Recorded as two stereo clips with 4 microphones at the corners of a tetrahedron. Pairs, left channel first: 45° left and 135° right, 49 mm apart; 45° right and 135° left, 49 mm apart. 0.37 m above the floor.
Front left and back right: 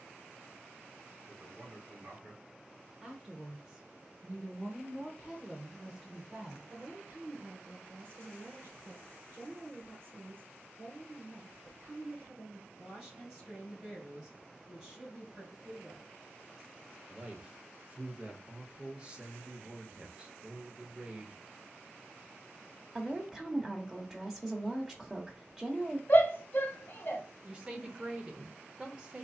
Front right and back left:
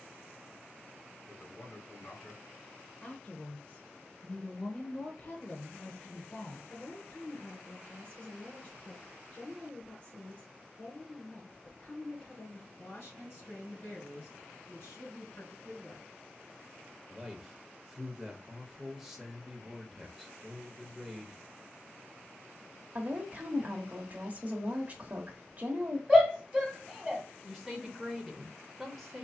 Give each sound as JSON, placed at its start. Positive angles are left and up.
{"t": 1.3, "sound": "a man speaking", "azimuth_deg": -90, "distance_m": 3.0}
{"t": 3.0, "sound": "a woman speaking", "azimuth_deg": -70, "distance_m": 0.8}
{"t": 6.7, "sound": "a woman speaking", "azimuth_deg": -100, "distance_m": 3.0}
{"t": 12.8, "sound": "a woman speaking", "azimuth_deg": -60, "distance_m": 2.5}
{"t": 17.1, "sound": "a man speaking", "azimuth_deg": -150, "distance_m": 0.8}
{"t": 22.9, "sound": "a woman speaking", "azimuth_deg": 145, "distance_m": 1.0}
{"t": 26.1, "sound": "a shout", "azimuth_deg": 65, "distance_m": 1.4}
{"t": 27.4, "sound": "a woman speaking", "azimuth_deg": -125, "distance_m": 0.8}